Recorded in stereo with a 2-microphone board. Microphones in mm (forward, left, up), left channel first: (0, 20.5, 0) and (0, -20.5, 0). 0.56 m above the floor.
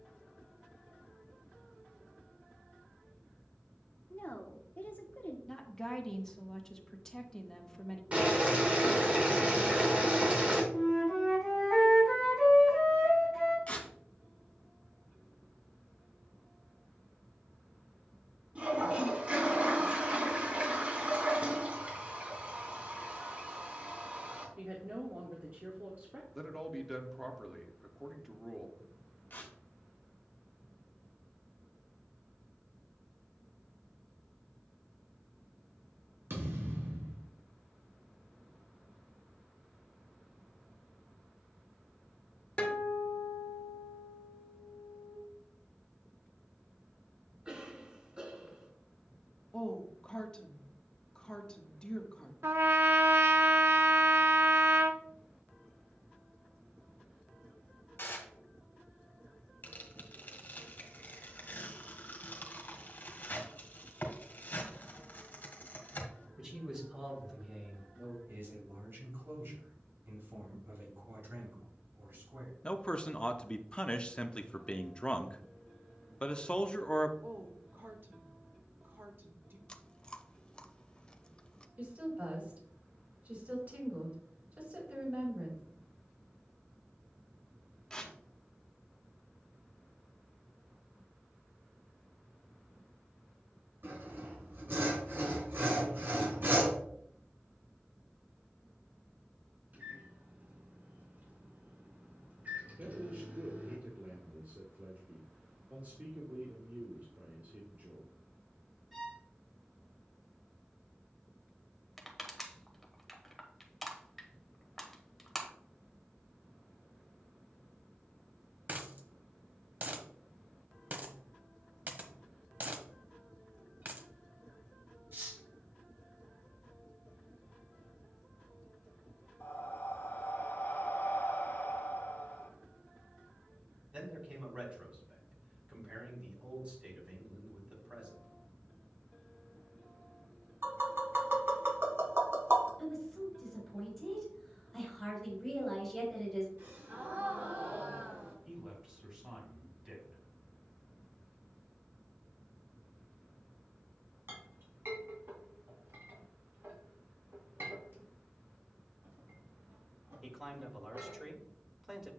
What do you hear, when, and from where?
4.1 s a woman speaking: 45° left (ahead or behind), 0.9 m
5.5 s a woman speaking: 15° left (ahead or behind), 1.0 m
8.1 s boiling: 30° right (ahead or behind), 2 m
10.7 s a flute: 5° right (ahead or behind), 4.5 m
13.7 s tearing paper: 30° left (ahead or behind), 1.6 m
18.6 s a toilet flushing: 35° right (ahead or behind), 3.5 m
24.6 s a woman speaking: 40° right (ahead or behind), 1.3 m
26.3 s a man speaking: 5° right (ahead or behind), 1.1 m
29.3 s tearing paper: 50° left (ahead or behind), 1.8 m
36.3 s a thud: 80° right, 3 m
42.6 s a guitar: 30° left (ahead or behind), 2.0 m
47.5 s a cough: 25° right (ahead or behind), 2.5 m
49.5 s a woman speaking: 25° left (ahead or behind), 1.1 m
52.4 s a trumpet: 70° right (ahead or behind), 0.6 m
58.0 s dishes clattering: 70° left (ahead or behind), 1.5 m
59.6 s tearing paper: 50° left (ahead or behind), 1.6 m
66.4 s a man speaking: 15° right (ahead or behind), 3.5 m
68.3 s a man speaking: 70° right (ahead or behind), 3 m
72.6 s a man speaking: 25° left (ahead or behind), 0.6 m
77.2 s a woman speaking: 55° right (ahead or behind), 1.3 m
79.7 s chewing: 20° left (ahead or behind), 0.6 m
81.8 s a woman speaking: 50° right (ahead or behind), 3.5 m
87.9 s tearing paper: 15° left (ahead or behind), 1.3 m
93.8 s sawing: 65° right (ahead or behind), 4.5 m
99.7 s a microwave: 50° right (ahead or behind), 4.5 m
102.8 s a man speaking: 50° right (ahead or behind), 2 m
108.9 s a violin: 10° right (ahead or behind), 3 m
112.0 s crushing: 5° left (ahead or behind), 1.2 m
118.7 s a dropped coin: 45° right (ahead or behind), 1.0 m
125.1 s cutlery clinking: 55° right (ahead or behind), 3.5 m
129.4 s breathing: 65° left (ahead or behind), 1.7 m
133.9 s a man speaking: 30° right (ahead or behind), 3.5 m
140.6 s tapping: 70° right (ahead or behind), 1.8 m
142.8 s a woman speaking: 5° left (ahead or behind), 3.5 m
146.6 s a gasp: 60° right (ahead or behind), 2.5 m
148.4 s a man speaking: 20° right (ahead or behind), 4 m
154.3 s a clink: 85° right, 3 m
160.2 s a man speaking: 10° right (ahead or behind), 1.7 m